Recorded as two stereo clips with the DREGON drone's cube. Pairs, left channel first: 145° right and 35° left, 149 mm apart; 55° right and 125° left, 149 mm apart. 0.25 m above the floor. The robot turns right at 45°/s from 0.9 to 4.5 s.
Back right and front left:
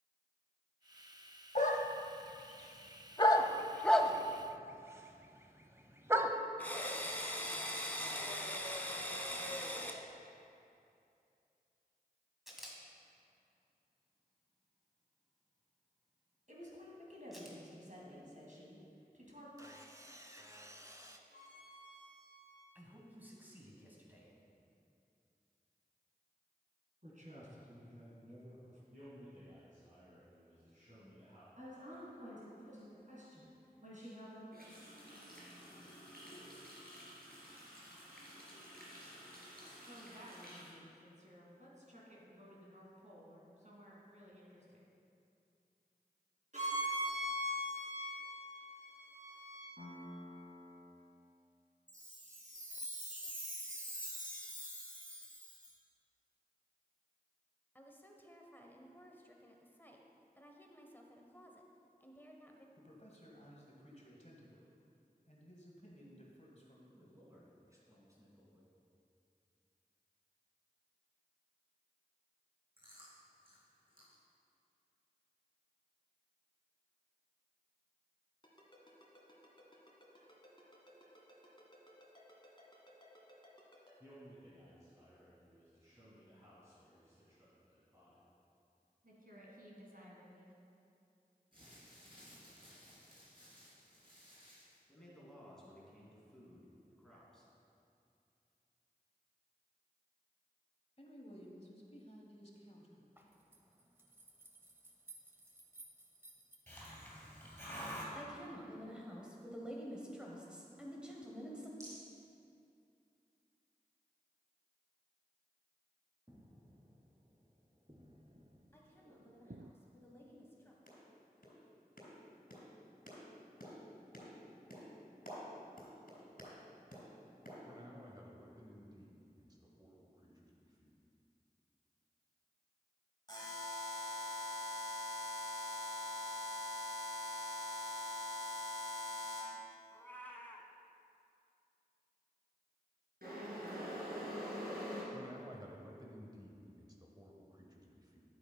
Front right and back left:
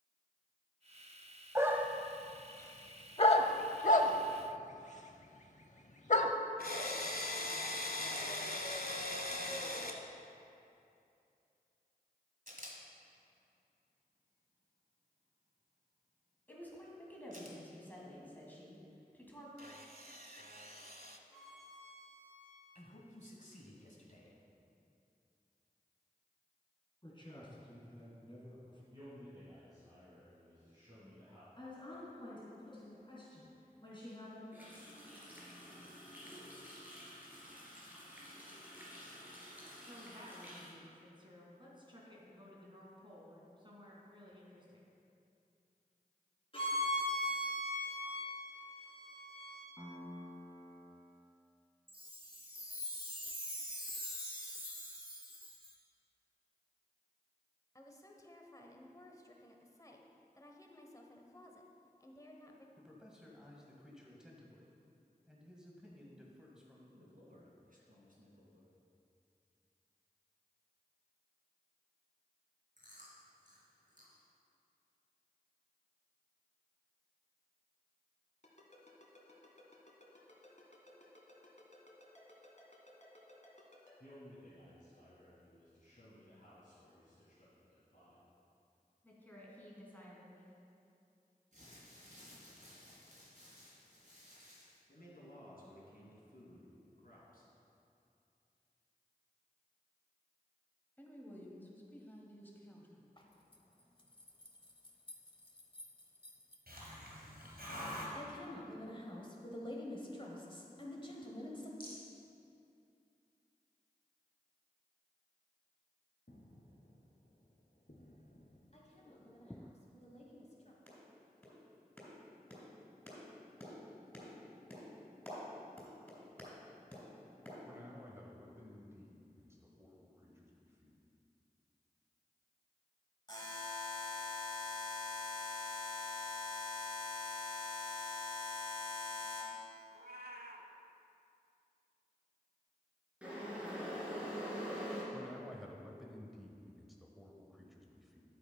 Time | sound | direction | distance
1.6 | a dog barking | 170° right | 0.6 m
6.6 | a drill | 70° right | 0.9 m
12.5 | a camera shutter | 120° left | 1.8 m
16.5 | a woman speaking | 20° left | 2.5 m
19.6 | sawing | 105° left | 0.7 m
21.3 | a violin | 35° left | 4 m
22.8 | a man speaking | 40° right | 1.9 m
27.0 | a man speaking | straight ahead | 3 m
28.9 | a man speaking | 65° left | 3 m
31.6 | a woman speaking | straight ahead | 2.5 m
34.5 | a running tap | 45° left | 3 m
39.9 | a woman speaking | 70° left | 2.5 m
46.5 | a violin | 5° right | 3 m
49.8 | a piano | 10° left | 2 m
51.9 | a chime | 70° left | 1.9 m
57.8 | a woman speaking | 85° right | 1.0 m
62.8 | a man speaking | 150° right | 2.0 m
66.9 | a man speaking | 100° left | 3 m
72.8 | chewing | 90° left | 3.5 m
78.4 | a ringtone | 90° right | 1.7 m
84.0 | a man speaking | 35° right | 2.5 m
89.0 | a woman speaking | 20° left | 2.5 m
91.5 | crumpling | 90° left | 4 m
94.9 | a man speaking | 60° right | 3 m
101.0 | a woman speaking | 130° right | 1.5 m
103.2 | a zipper | 30° right | 0.9 m
106.7 | a hiss | 135° left | 2.5 m
108.2 | a woman speaking | 45° right | 1.7 m
111.8 | a rattle | 40° right | 3 m
116.3 | footsteps | 35° right | 3 m
118.7 | a woman speaking | 75° right | 2 m
120.9 | a clap | 135° right | 3.5 m
127.7 | a man speaking | 65° left | 1.6 m
133.3 | a buzzer | 100° right | 1.7 m
139.9 | a cat meowing | 135° left | 0.9 m
143.2 | boiling | 45° left | 3 m
145.1 | a man speaking | 35° left | 1.1 m